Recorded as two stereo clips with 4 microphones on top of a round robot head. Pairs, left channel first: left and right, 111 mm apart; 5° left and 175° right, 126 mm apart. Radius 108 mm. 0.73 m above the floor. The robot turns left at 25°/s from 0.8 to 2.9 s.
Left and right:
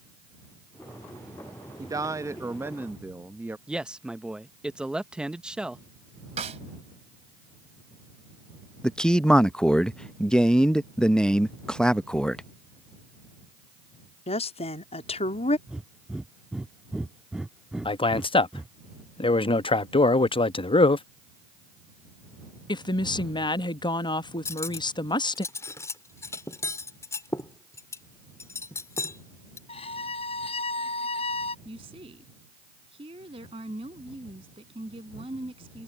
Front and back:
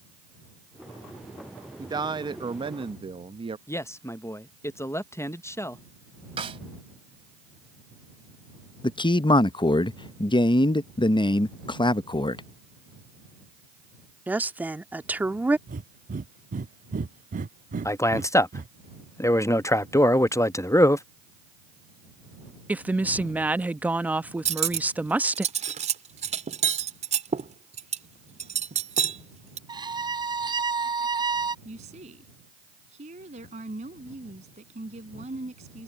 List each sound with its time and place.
1.8 s a man speaking: 130° right; by 3.6 s 160° right
3.7 s a man speaking: 20° right
6.4 s a snare drum: 120° right
8.8 s a man speaking: 10° left
14.3 s a woman speaking: 110° left
15.7 s breathing: 175° right
17.9 s a man speaking: 70° left
22.7 s a woman speaking: 115° left
24.4 s cutlery clinking: 160° left
29.7 s a violin: 135° left
31.6 s a woman speaking: 135° right